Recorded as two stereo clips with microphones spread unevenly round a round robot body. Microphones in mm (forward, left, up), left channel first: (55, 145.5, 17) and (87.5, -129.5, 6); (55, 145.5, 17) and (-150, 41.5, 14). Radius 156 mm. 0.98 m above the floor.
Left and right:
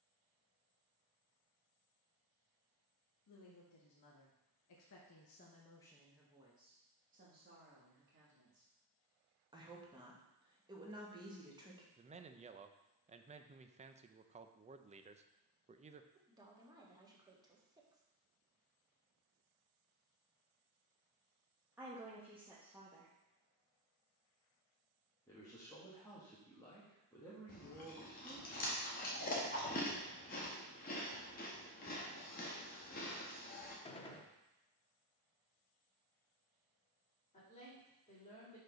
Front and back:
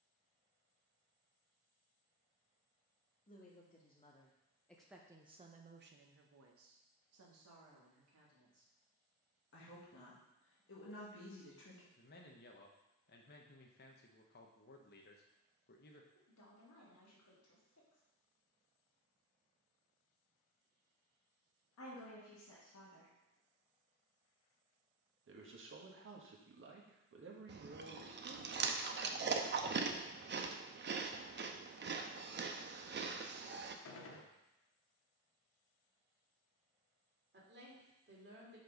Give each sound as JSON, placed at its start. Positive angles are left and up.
{"t": 3.3, "sound": "a woman speaking", "azimuth_deg": 85, "distance_m": 1.5}
{"t": 9.5, "sound": "a woman speaking", "azimuth_deg": -10, "distance_m": 1.7}
{"t": 12.0, "sound": "a man speaking", "azimuth_deg": -20, "distance_m": 0.5}
{"t": 16.1, "sound": "a woman speaking", "azimuth_deg": -10, "distance_m": 1.8}
{"t": 21.8, "sound": "a woman speaking", "azimuth_deg": 0, "distance_m": 1.3}
{"t": 25.3, "sound": "a man speaking", "azimuth_deg": 175, "distance_m": 1.4}
{"t": 27.5, "sound": "chewing", "azimuth_deg": 160, "distance_m": 0.7}
{"t": 33.9, "sound": "a gunshot", "azimuth_deg": 30, "distance_m": 0.7}
{"t": 37.3, "sound": "a woman speaking", "azimuth_deg": 165, "distance_m": 2.0}